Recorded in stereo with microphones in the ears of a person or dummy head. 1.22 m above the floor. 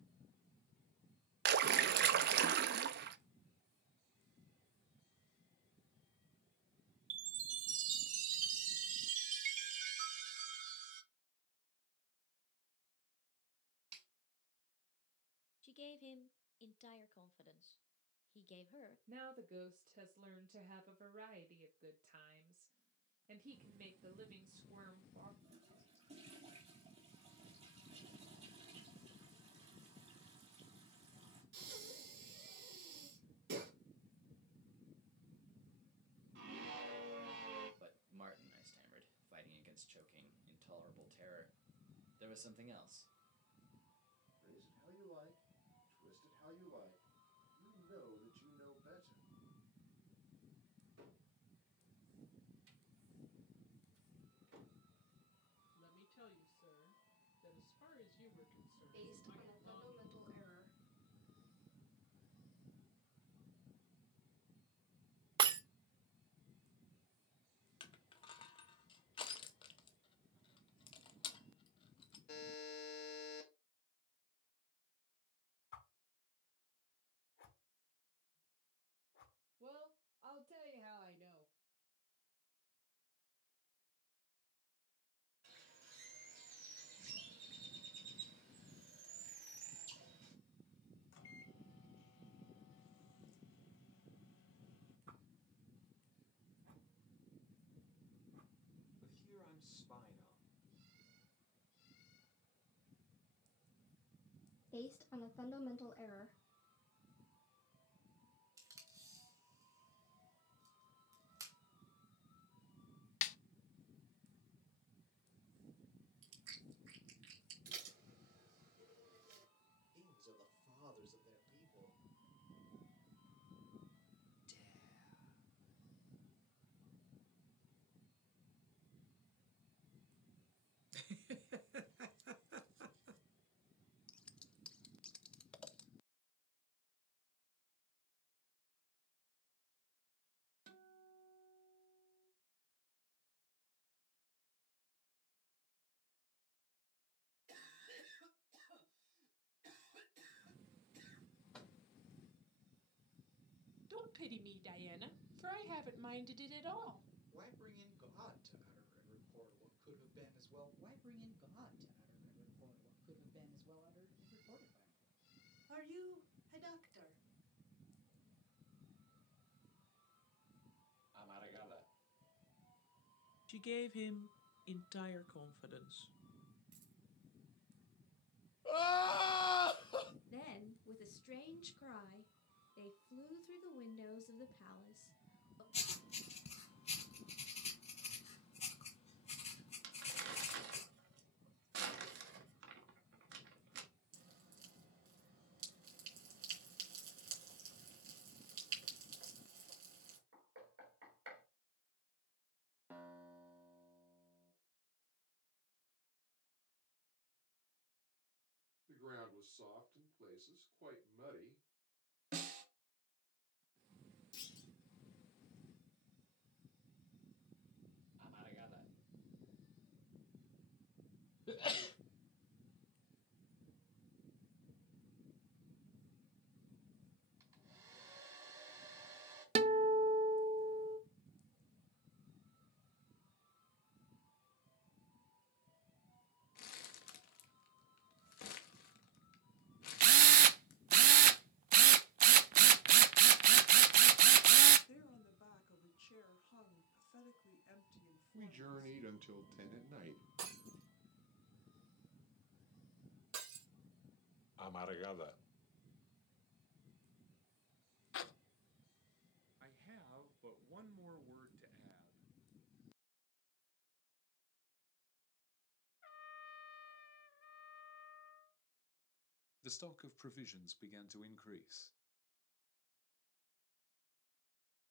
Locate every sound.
1.4 s a splash: 60° right (ahead or behind), 0.7 m
7.1 s a chime: 50° right (ahead or behind), 1.1 m
13.9 s a snare drum: 40° right (ahead or behind), 5.5 m
15.6 s a woman speaking: 35° left (ahead or behind), 0.6 m
19.1 s a woman speaking: 40° right (ahead or behind), 0.9 m
25.4 s a toilet flushing: 40° right (ahead or behind), 2 m
31.5 s breathing: 65° right (ahead or behind), 4 m
36.4 s a scream: 70° right (ahead or behind), 2.5 m
37.8 s a man speaking: 40° right (ahead or behind), 1.3 m
44.4 s a man speaking: 65° right (ahead or behind), 2.5 m
51.0 s a cupboard door: 80° right, 4 m
55.8 s a woman speaking: 80° left, 1.5 m
58.9 s a woman speaking: 80° right, 4 m
65.4 s breaking glass: 30° right (ahead or behind), 0.7 m
67.8 s crushing: 25° left (ahead or behind), 0.8 m
72.3 s a buzzer: 55° left (ahead or behind), 1.6 m
75.7 s a whoosh: 70° left (ahead or behind), 1.6 m
79.6 s a woman speaking: 40° right (ahead or behind), 0.8 m
85.4 s a bird: 70° right (ahead or behind), 3.5 m
91.1 s a microwave: 65° left (ahead or behind), 1.0 m
95.1 s a whoosh: 70° right (ahead or behind), 2.5 m
99.0 s a man speaking: 5° left (ahead or behind), 2.5 m
104.7 s a woman speaking: 15° left (ahead or behind), 0.9 m
108.6 s tape being pulled: 15° right (ahead or behind), 1.6 m
113.2 s a snare drum: 50° left (ahead or behind), 0.6 m
116.2 s chewing: 85° right, 1.9 m
117.7 s dishes clattering: 55° right (ahead or behind), 4.5 m
119.9 s a man speaking: 35° right (ahead or behind), 4 m
124.5 s whispering: 60° left (ahead or behind), 2 m
130.9 s a giggle: 65° right (ahead or behind), 0.7 m
134.1 s scissors: 10° left (ahead or behind), 0.6 m
140.7 s a guitar: 55° right (ahead or behind), 1.6 m
147.5 s a cough: 50° right (ahead or behind), 1.6 m
151.5 s a microwave: 5° left (ahead or behind), 1.4 m
153.9 s a woman speaking: 25° right (ahead or behind), 1.1 m
157.3 s a man speaking: 30° right (ahead or behind), 3.5 m
160.8 s a man speaking: 25° right (ahead or behind), 0.8 m
165.7 s a woman speaking: 75° right (ahead or behind), 3.5 m
171.1 s a man speaking: 25° right (ahead or behind), 2.5 m
173.5 s a woman speaking: 65° left (ahead or behind), 0.7 m
176.7 s a dropped coin: 70° right (ahead or behind), 3 m
178.7 s crying: 25° left (ahead or behind), 0.6 m
180.3 s a woman speaking: 60° left (ahead or behind), 1.1 m
185.7 s writing: 35° left (ahead or behind), 0.8 m
189.8 s crumpling: 75° right (ahead or behind), 1.4 m
194.1 s dripping: 55° right (ahead or behind), 4 m
200.3 s knocking: 90° right, 5 m
202.9 s a guitar: 10° right (ahead or behind), 1.4 m
208.9 s a man speaking: 55° right (ahead or behind), 2.5 m
212.3 s a snare drum: 55° right (ahead or behind), 1.7 m
214.3 s a clunk: 30° left (ahead or behind), 1.6 m
218.2 s a man speaking: 45° right (ahead or behind), 3 m
221.5 s a sneeze: 30° left (ahead or behind), 0.9 m
227.4 s a hair dryer: 20° right (ahead or behind), 3.5 m
229.6 s a guitar: 35° right (ahead or behind), 0.5 m
236.6 s crumpling: 60° left (ahead or behind), 1.0 m
240.0 s a drill: 45° right (ahead or behind), 0.5 m
244.9 s a woman speaking: 75° left (ahead or behind), 1.7 m
248.3 s a man speaking: 45° right (ahead or behind), 0.8 m
250.4 s breaking glass: 75° right (ahead or behind), 4 m
254.6 s a man speaking: 20° left (ahead or behind), 0.5 m
258.1 s a zipper: 70° left (ahead or behind), 0.7 m
259.6 s a man speaking: 60° right (ahead or behind), 0.9 m
266.0 s a trumpet: 55° left (ahead or behind), 0.6 m
269.6 s a man speaking: 15° left (ahead or behind), 0.7 m